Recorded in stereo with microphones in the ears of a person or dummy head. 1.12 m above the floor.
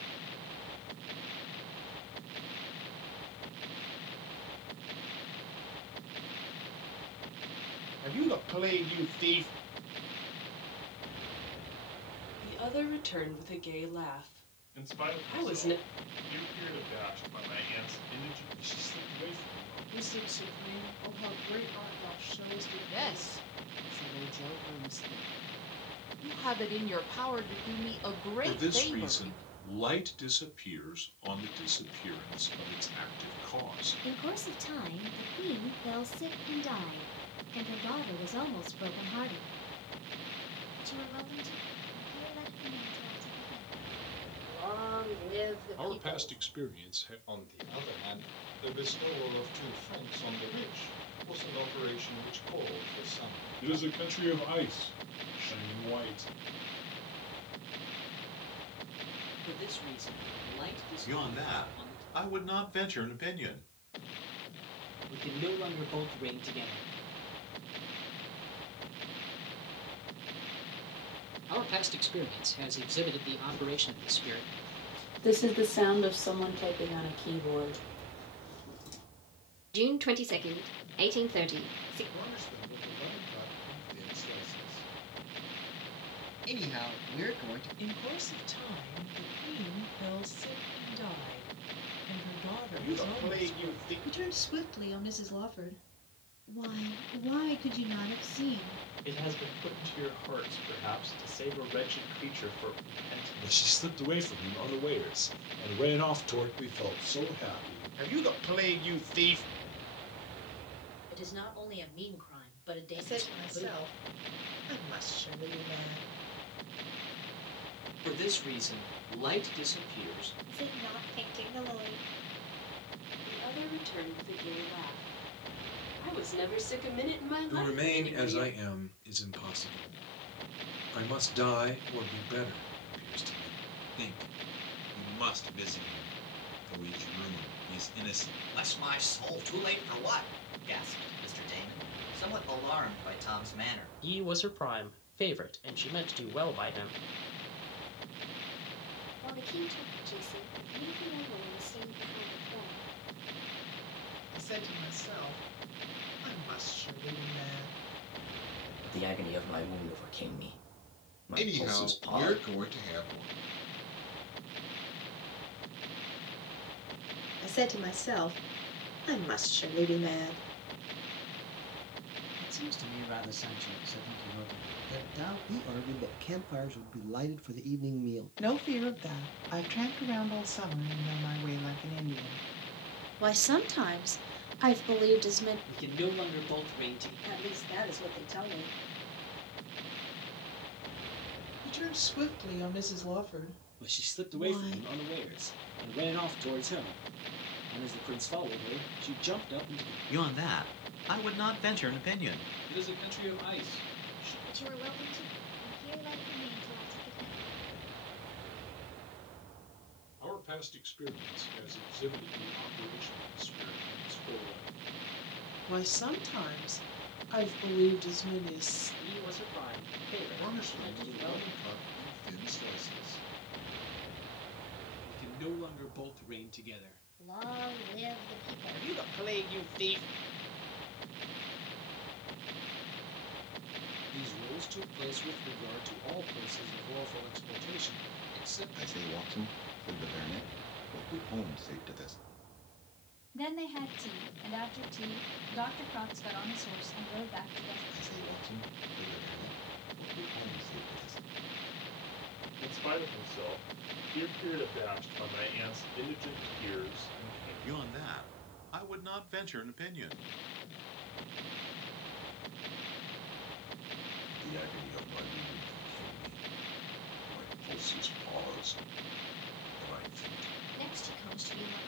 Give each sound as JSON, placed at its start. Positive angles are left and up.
{"t": 8.0, "sound": "a man speaking", "side_deg": -25, "distance_m": 0.7}
{"t": 12.4, "sound": "a woman speaking", "side_deg": 75, "distance_m": 1.9}
{"t": 14.7, "sound": "a man speaking", "side_deg": 60, "distance_m": 2.5}
{"t": 18.5, "sound": "a man speaking", "side_deg": 40, "distance_m": 1.4}
{"t": 19.9, "sound": "a woman speaking", "side_deg": 65, "distance_m": 1.3}
{"t": 22.9, "sound": "a woman speaking", "side_deg": 15, "distance_m": 0.5}
{"t": 28.4, "sound": "a man speaking", "side_deg": 65, "distance_m": 1.1}
{"t": 34.0, "sound": "a woman speaking", "side_deg": 60, "distance_m": 0.8}
{"t": 40.8, "sound": "a woman speaking", "side_deg": 60, "distance_m": 1.1}
{"t": 44.5, "sound": "a woman speaking", "side_deg": -20, "distance_m": 1.2}
{"t": 45.8, "sound": "a man speaking", "side_deg": -5, "distance_m": 0.5}
{"t": 47.3, "sound": "a man speaking", "side_deg": 70, "distance_m": 2.0}
{"t": 53.6, "sound": "a man speaking", "side_deg": 45, "distance_m": 1.1}
{"t": 59.5, "sound": "a man speaking", "side_deg": 75, "distance_m": 2.5}
{"t": 61.0, "sound": "a man speaking", "side_deg": 60, "distance_m": 1.3}
{"t": 65.1, "sound": "a man speaking", "side_deg": -20, "distance_m": 1.0}
{"t": 71.5, "sound": "a man speaking", "side_deg": -35, "distance_m": 0.7}
{"t": 73.5, "sound": "typing on a keyboard", "side_deg": 60, "distance_m": 1.6}
{"t": 79.7, "sound": "a woman speaking", "side_deg": -55, "distance_m": 0.5}
{"t": 82.1, "sound": "a man speaking", "side_deg": 65, "distance_m": 1.9}
{"t": 86.5, "sound": "a man speaking", "side_deg": 5, "distance_m": 0.6}
{"t": 87.8, "sound": "a woman speaking", "side_deg": 65, "distance_m": 0.9}
{"t": 92.7, "sound": "a man speaking", "side_deg": 60, "distance_m": 1.3}
{"t": 94.0, "sound": "a woman speaking", "side_deg": 65, "distance_m": 1.3}
{"t": 99.0, "sound": "a man speaking", "side_deg": 45, "distance_m": 1.3}
{"t": 103.4, "sound": "a man speaking", "side_deg": 25, "distance_m": 0.7}
{"t": 106.6, "sound": "a man speaking", "side_deg": 40, "distance_m": 1.2}
{"t": 108.0, "sound": "a man speaking", "side_deg": -65, "distance_m": 0.8}
{"t": 111.1, "sound": "a woman speaking", "side_deg": 65, "distance_m": 1.9}
{"t": 112.9, "sound": "a woman speaking", "side_deg": -40, "distance_m": 0.7}
{"t": 118.0, "sound": "a man speaking", "side_deg": 70, "distance_m": 1.4}
{"t": 120.5, "sound": "a woman speaking", "side_deg": -30, "distance_m": 1.2}
{"t": 123.2, "sound": "a woman speaking", "side_deg": 70, "distance_m": 2.0}
{"t": 127.5, "sound": "a man speaking", "side_deg": 70, "distance_m": 1.0}
{"t": 134.0, "sound": "a man speaking", "side_deg": 70, "distance_m": 1.6}
{"t": 138.5, "sound": "a man speaking", "side_deg": 60, "distance_m": 2.5}
{"t": 144.0, "sound": "a woman speaking", "side_deg": 15, "distance_m": 0.7}
{"t": 149.2, "sound": "a woman speaking", "side_deg": 70, "distance_m": 2.0}
{"t": 154.3, "sound": "a woman speaking", "side_deg": 65, "distance_m": 2.5}
{"t": 158.8, "sound": "a man speaking", "side_deg": 55, "distance_m": 1.2}
{"t": 161.4, "sound": "a man speaking", "side_deg": 70, "distance_m": 1.1}
{"t": 167.4, "sound": "a woman speaking", "side_deg": 70, "distance_m": 1.6}
{"t": 172.4, "sound": "a man speaking", "side_deg": -45, "distance_m": 1.1}
{"t": 175.5, "sound": "a man speaking", "side_deg": -45, "distance_m": 0.5}
{"t": 178.4, "sound": "a woman speaking", "side_deg": 15, "distance_m": 1.0}
{"t": 183.2, "sound": "a woman speaking", "side_deg": -70, "distance_m": 0.5}
{"t": 185.7, "sound": "a man speaking", "side_deg": 65, "distance_m": 2.0}
{"t": 187.2, "sound": "a woman speaking", "side_deg": 65, "distance_m": 1.5}
{"t": 191.6, "sound": "a woman speaking", "side_deg": 85, "distance_m": 1.9}
{"t": 193.8, "sound": "a man speaking", "side_deg": -25, "distance_m": 0.6}
{"t": 200.1, "sound": "a man speaking", "side_deg": 65, "distance_m": 0.6}
{"t": 202.7, "sound": "a man speaking", "side_deg": 65, "distance_m": 1.4}
{"t": 204.5, "sound": "a woman speaking", "side_deg": 10, "distance_m": 0.5}
{"t": 210.2, "sound": "a man speaking", "side_deg": 70, "distance_m": 1.5}
{"t": 215.7, "sound": "a woman speaking", "side_deg": 85, "distance_m": 1.0}
{"t": 219.0, "sound": "a woman speaking", "side_deg": 50, "distance_m": 1.2}
{"t": 220.4, "sound": "a man speaking", "side_deg": 80, "distance_m": 1.8}
{"t": 225.1, "sound": "a man speaking", "side_deg": 65, "distance_m": 1.6}
{"t": 227.2, "sound": "a woman speaking", "side_deg": 45, "distance_m": 0.8}
{"t": 228.7, "sound": "a man speaking", "side_deg": 5, "distance_m": 0.6}
{"t": 234.1, "sound": "a man speaking", "side_deg": -50, "distance_m": 1.1}
{"t": 238.8, "sound": "a man speaking", "side_deg": 0, "distance_m": 0.7}
{"t": 243.3, "sound": "a woman speaking", "side_deg": 15, "distance_m": 1.3}
{"t": 247.9, "sound": "a man speaking", "side_deg": 80, "distance_m": 2.0}
{"t": 252.6, "sound": "a man speaking", "side_deg": 65, "distance_m": 1.6}
{"t": 257.6, "sound": "a man speaking", "side_deg": -60, "distance_m": 0.6}
{"t": 264.3, "sound": "a man speaking", "side_deg": 55, "distance_m": 1.2}
{"t": 270.8, "sound": "a woman speaking", "side_deg": 50, "distance_m": 1.5}